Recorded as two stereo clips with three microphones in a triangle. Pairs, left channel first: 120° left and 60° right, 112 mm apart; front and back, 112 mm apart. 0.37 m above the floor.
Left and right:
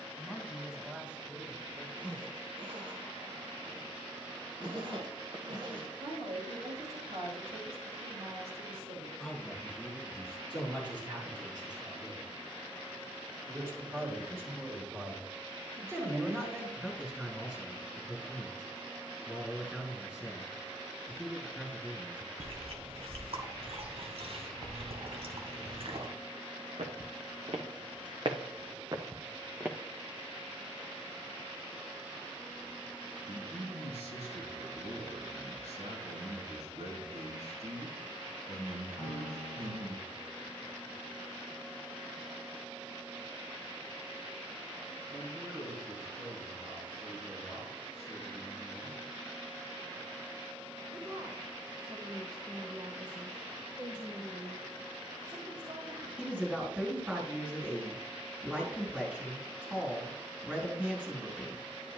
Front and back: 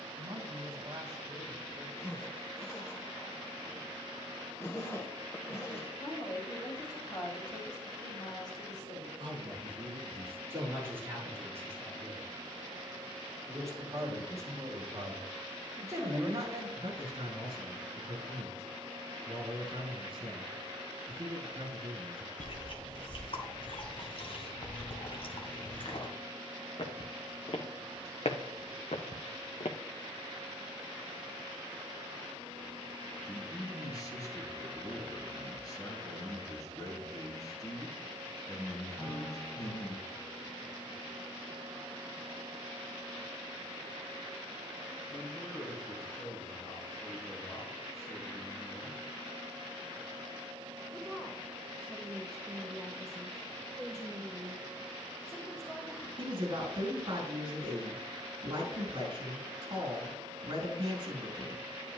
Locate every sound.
0.2 s a woman speaking: 150° right, 3 m; by 1.9 s 110° right, 1.8 m
2.0 s a zipper: 60° right, 1.7 m
6.0 s a woman speaking: 50° right, 5.5 m
9.2 s a man speaking: 150° right, 2.5 m
10.5 s a man speaking: 110° right, 6.5 m
13.5 s a man speaking: 125° right, 3.5 m
16.8 s a man speaking: 140° right, 4.5 m
22.4 s chewing: 35° right, 2.0 m
26.8 s footsteps: 40° right, 1.8 m; by 29.8 s 20° left, 1.4 m
33.3 s a man speaking: 55° right, 4.5 m
39.0 s a piano: 60° right, 4.5 m
45.1 s a man speaking: 55° right, 3.5 m
50.9 s a woman speaking: 85° right, 1.3 m
56.2 s a woman speaking: 135° right, 4.5 m